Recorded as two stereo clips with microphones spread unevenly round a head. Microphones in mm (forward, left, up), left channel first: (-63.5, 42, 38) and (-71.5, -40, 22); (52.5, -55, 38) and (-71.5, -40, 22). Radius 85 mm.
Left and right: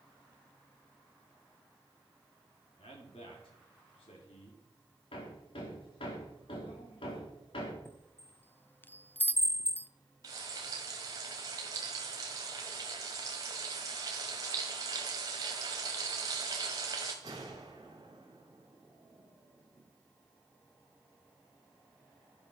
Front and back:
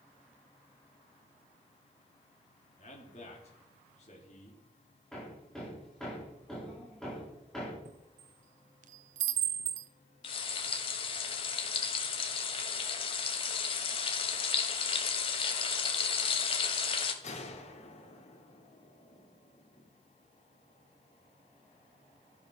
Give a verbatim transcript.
And that, said he,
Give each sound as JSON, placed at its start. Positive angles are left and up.
{"t": 2.8, "sound": "a man speaking", "azimuth_deg": 45, "distance_m": 3.5}
{"t": 5.1, "sound": "hammering", "azimuth_deg": 80, "distance_m": 4.0}
{"t": 7.8, "sound": "a chime", "azimuth_deg": 150, "distance_m": 0.9}
{"t": 10.2, "sound": "frying", "azimuth_deg": -25, "distance_m": 2.0}
{"t": 17.2, "sound": "a gunshot", "azimuth_deg": -25, "distance_m": 3.0}